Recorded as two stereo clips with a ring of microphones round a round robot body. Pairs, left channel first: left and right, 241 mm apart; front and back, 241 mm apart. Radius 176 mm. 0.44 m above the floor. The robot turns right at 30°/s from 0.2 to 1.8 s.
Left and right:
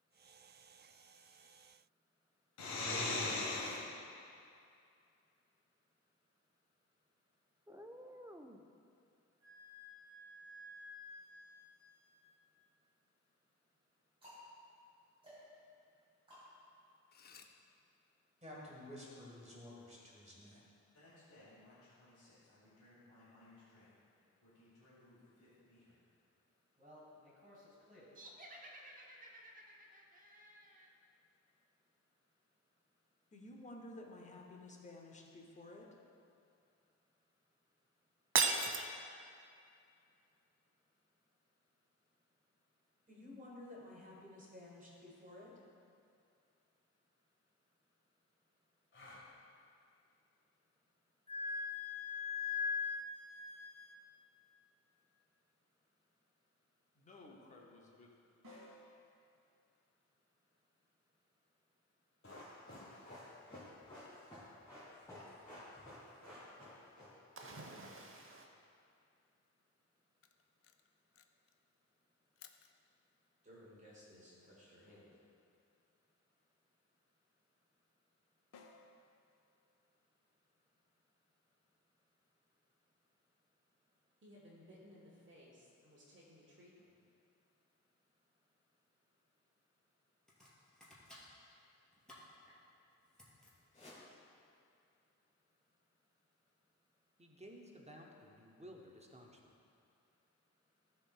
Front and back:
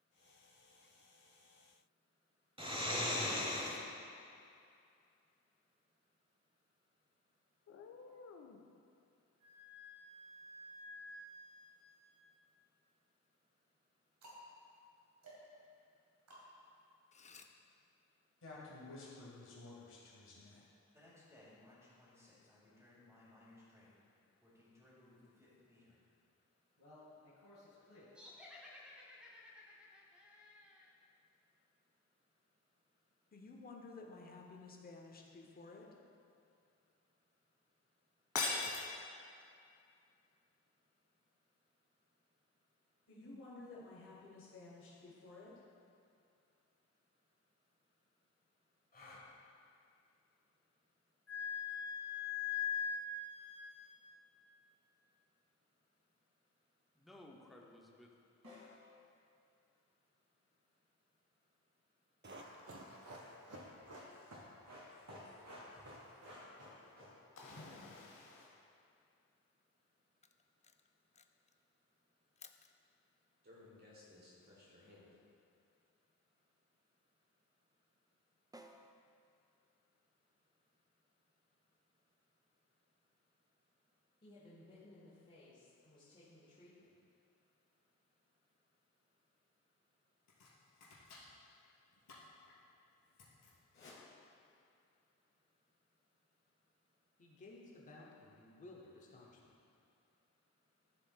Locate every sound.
2.6 s snoring: 110° left, 1.4 m
7.7 s a cat meowing: 10° right, 0.6 m
9.4 s a flute: 130° right, 2.5 m
14.2 s ticking: 165° right, 1.7 m
17.1 s cutlery clinking: 55° left, 0.6 m
18.4 s a man speaking: 30° right, 2.5 m
20.9 s a man speaking: 100° left, 2.5 m
26.8 s a man speaking: 35° right, 2.5 m
28.1 s laughter: 95° right, 0.9 m
33.3 s a woman speaking: 40° left, 1.2 m
38.4 s breaking glass: 50° right, 0.6 m
43.1 s a woman speaking: 35° right, 2 m
48.9 s a gasp: 55° left, 1.6 m
51.3 s a flute: 20° left, 1.9 m
57.0 s a man speaking: 90° left, 0.9 m
58.4 s a snare drum: 140° right, 1.8 m
62.2 s running footsteps: 140° left, 0.8 m; by 67.1 s straight behind, 4 m
67.4 s a splash: 50° right, 0.8 m
70.2 s a camera shutter: 65° left, 0.5 m
73.4 s a man speaking: 145° right, 1.7 m
78.5 s a snare drum: 105° left, 0.6 m
84.2 s a woman speaking: 70° right, 1.3 m
90.3 s chopping: 5° left, 2.5 m
93.7 s a whoosh: 35° left, 3 m
97.2 s a man speaking: 40° right, 0.9 m